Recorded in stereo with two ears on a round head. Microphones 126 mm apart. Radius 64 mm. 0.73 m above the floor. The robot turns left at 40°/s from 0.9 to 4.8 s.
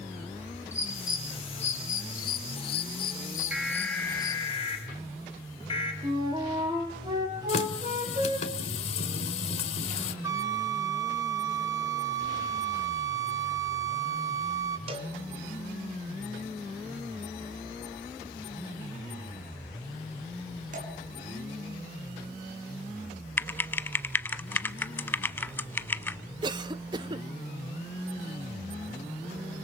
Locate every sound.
0.7 s a bird: 20° left (ahead or behind), 3 m
3.5 s an alarm: 165° right, 5.5 m; by 5.9 s 140° left, 5.5 m
6.0 s a flute: 30° right (ahead or behind), 4.5 m
7.5 s a running tap: 45° left (ahead or behind), 1.9 m
10.2 s a flute: 25° right (ahead or behind), 0.9 m
14.9 s a cowbell: 40° right (ahead or behind), 2 m
20.7 s dripping: 60° right (ahead or behind), 4.5 m
23.4 s typing on a keyboard: 15° left (ahead or behind), 0.8 m
26.4 s a cough: 30° right (ahead or behind), 0.8 m